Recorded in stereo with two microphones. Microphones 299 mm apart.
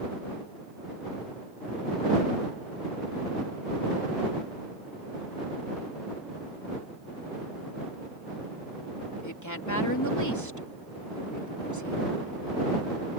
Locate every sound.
9.2 s a woman speaking: 75° left (ahead or behind)